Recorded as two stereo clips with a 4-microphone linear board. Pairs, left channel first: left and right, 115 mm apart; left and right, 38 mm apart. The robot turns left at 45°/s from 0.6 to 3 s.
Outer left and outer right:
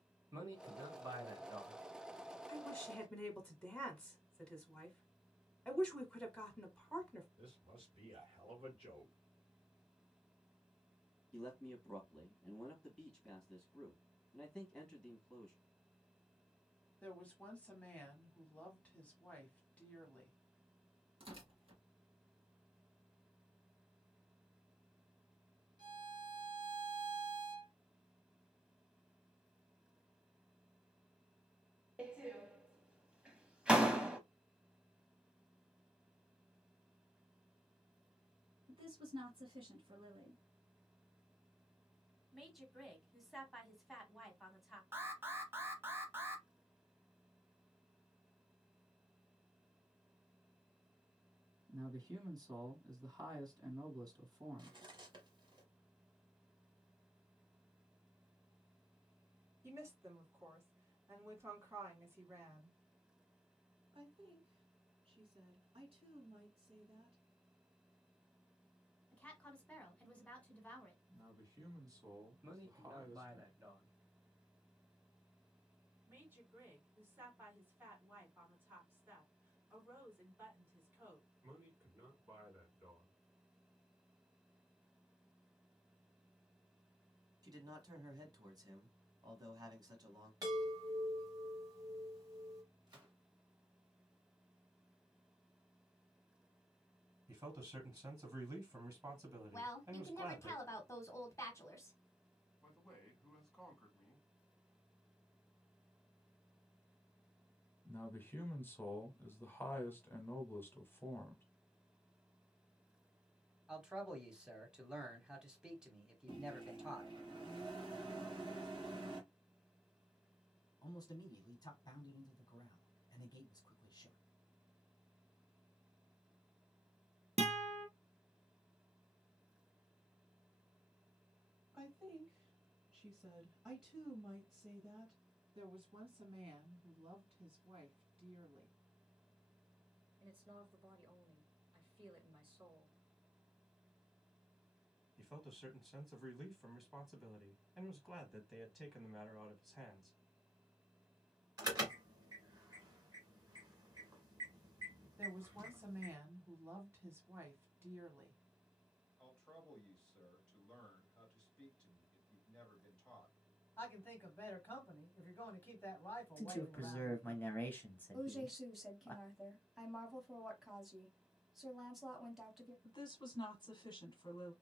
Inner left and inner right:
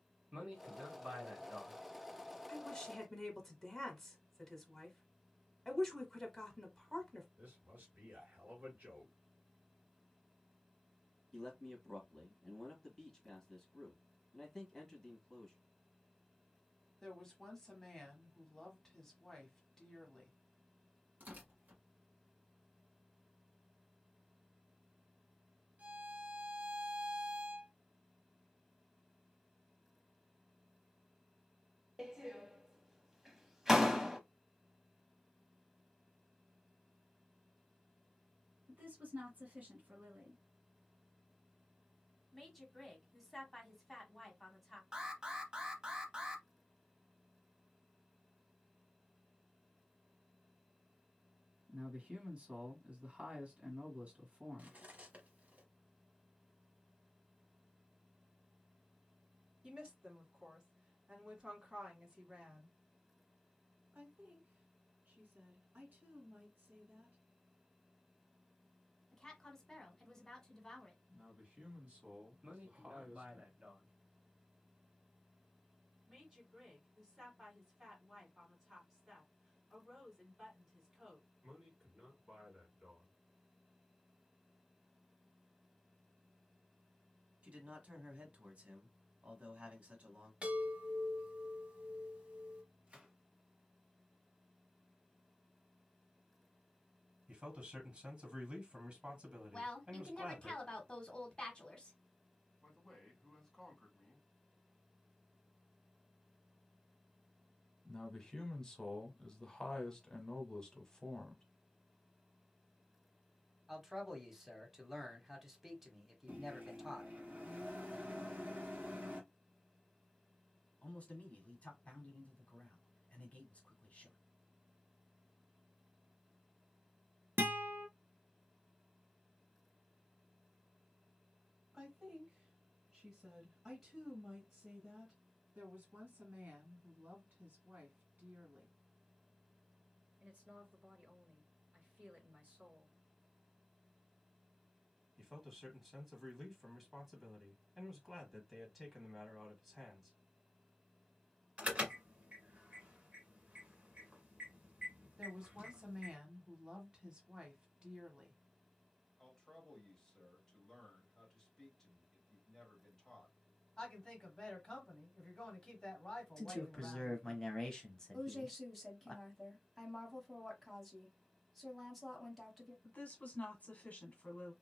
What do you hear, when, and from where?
0.3 s a man speaking: 25° right (ahead or behind), 1.4 m
2.5 s a woman speaking: 15° left (ahead or behind), 1.0 m; by 7.3 s 5° left (ahead or behind), 1.0 m
7.4 s a man speaking: 50° right (ahead or behind), 2.5 m
11.3 s a man speaking: 5° left (ahead or behind), 1.8 m
17.0 s a woman speaking: 15° left (ahead or behind), 1.0 m
21.2 s tearing paper: 50° right (ahead or behind), 1.6 m
25.8 s a violin: 40° right (ahead or behind), 1.3 m
32.0 s a door slam: 10° right (ahead or behind), 0.7 m
38.7 s a woman speaking: 50° right (ahead or behind), 1.6 m
42.3 s a woman speaking: centre (ahead or behind), 1.3 m
44.9 s an alarm: 20° right (ahead or behind), 0.7 m
51.7 s a man speaking: 35° right (ahead or behind), 1.7 m
54.6 s cutlery clinking: 40° right (ahead or behind), 1.0 m
59.6 s a woman speaking: 25° right (ahead or behind), 2 m
63.9 s a woman speaking: 50° right (ahead or behind), 2.5 m
69.1 s a woman speaking: 10° left (ahead or behind), 1.2 m
71.1 s a man speaking: 35° right (ahead or behind), 2 m
72.4 s a man speaking: 20° right (ahead or behind), 1.0 m
76.1 s a woman speaking: 15° right (ahead or behind), 2 m
81.4 s a man speaking: 20° right (ahead or behind), 2 m
87.4 s a man speaking: 35° right (ahead or behind), 1.3 m
90.4 s a chime: 30° right (ahead or behind), 1.5 m
92.9 s a gunshot: 40° right (ahead or behind), 1.9 m
97.3 s a man speaking: 30° right (ahead or behind), 2 m
99.5 s a woman speaking: 25° left (ahead or behind), 1.2 m
102.6 s a man speaking: 5° left (ahead or behind), 2 m
107.8 s a man speaking: 20° left (ahead or behind), 1.1 m
113.7 s a man speaking: 5° right (ahead or behind), 1.1 m
116.3 s a microwave: 45° right (ahead or behind), 1.3 m
120.8 s a man speaking: 35° left (ahead or behind), 1.3 m
127.4 s a guitar: 70° right (ahead or behind), 0.7 m
131.7 s a woman speaking: 5° right (ahead or behind), 1.6 m
135.6 s a woman speaking: 55° right (ahead or behind), 2 m
140.2 s a woman speaking: 45° right (ahead or behind), 2 m
145.2 s a man speaking: centre (ahead or behind), 1.6 m
151.6 s an alarm: 35° right (ahead or behind), 1.4 m
155.2 s a woman speaking: 20° right (ahead or behind), 1.2 m
159.2 s a man speaking: 10° left (ahead or behind), 1.7 m
163.8 s a man speaking: 20° left (ahead or behind), 1.4 m
166.4 s a man speaking: 15° left (ahead or behind), 1.0 m
168.1 s a woman speaking: centre (ahead or behind), 1.2 m
172.8 s a woman speaking: 40° left (ahead or behind), 1.3 m